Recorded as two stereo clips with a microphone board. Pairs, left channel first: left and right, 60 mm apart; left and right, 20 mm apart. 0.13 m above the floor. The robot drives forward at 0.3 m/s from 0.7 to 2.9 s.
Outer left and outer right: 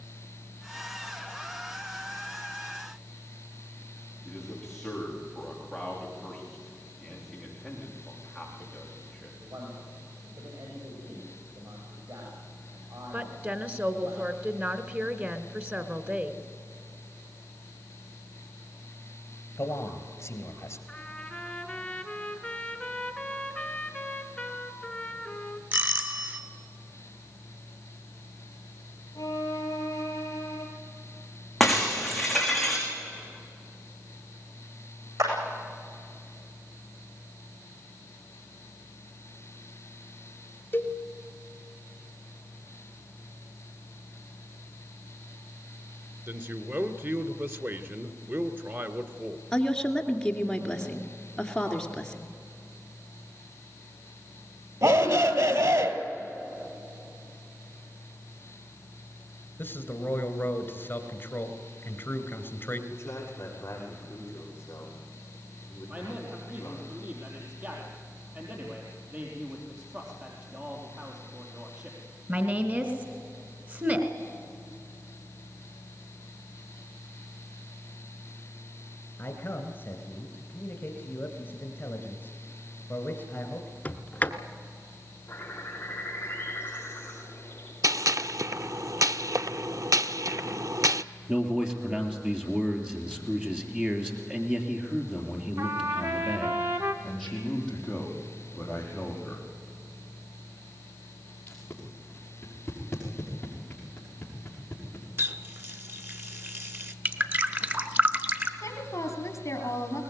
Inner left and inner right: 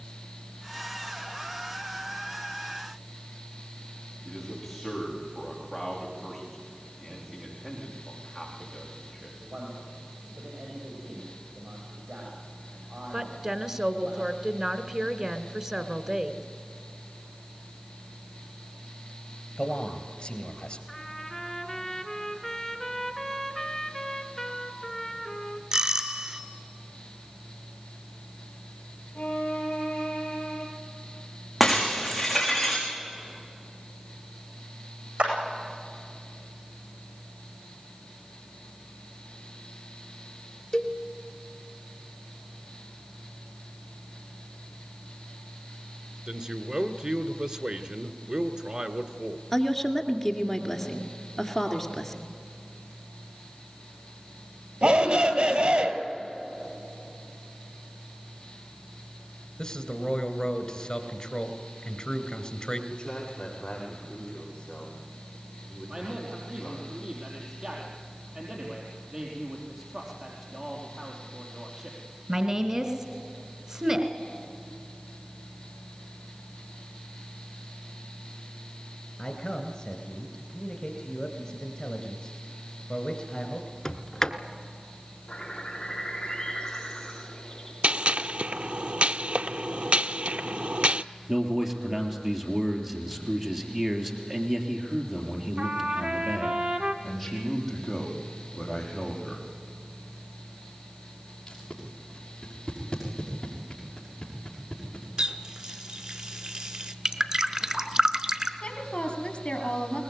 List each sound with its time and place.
4.2 s a man speaking: 5° right (ahead or behind), 10 m
9.4 s a man speaking: 80° right, 8 m
13.1 s a woman speaking: 30° right (ahead or behind), 1.5 m
19.6 s a man speaking: 45° left (ahead or behind), 3 m
20.9 s a trumpet: 15° left (ahead or behind), 2 m
25.7 s a doorbell: 35° right (ahead or behind), 1.7 m
29.1 s a violin: 70° left (ahead or behind), 6 m
31.6 s breaking glass: centre (ahead or behind), 5.5 m
35.2 s a clap: 80° right, 8 m
40.7 s a cowbell: 35° left (ahead or behind), 1.9 m
46.3 s a man speaking: 40° right (ahead or behind), 1.5 m
49.5 s a woman speaking: 10° left (ahead or behind), 2 m
54.8 s a shout: 65° right (ahead or behind), 2.5 m
59.6 s a man speaking: 35° left (ahead or behind), 2 m
62.9 s a man speaking: 30° left (ahead or behind), 7 m
65.9 s a man speaking: 30° right (ahead or behind), 4 m
72.3 s a woman speaking: 30° right (ahead or behind), 1.5 m
79.2 s a man speaking: 35° left (ahead or behind), 1.9 m
83.8 s a sliding door: 30° left (ahead or behind), 1.1 m
85.3 s a bird: 25° left (ahead or behind), 7.5 m
87.8 s a gunshot: 75° right (ahead or behind), 0.5 m
91.3 s a man speaking: 20° right (ahead or behind), 3 m
95.6 s a trumpet: 70° right (ahead or behind), 2.5 m
97.0 s a man speaking: centre (ahead or behind), 5 m
101.5 s tape being pulled: 25° left (ahead or behind), 6.5 m
105.2 s a running tap: 40° right (ahead or behind), 1.1 m
107.0 s dripping: 35° right (ahead or behind), 1.4 m
108.6 s a woman speaking: 55° left (ahead or behind), 3 m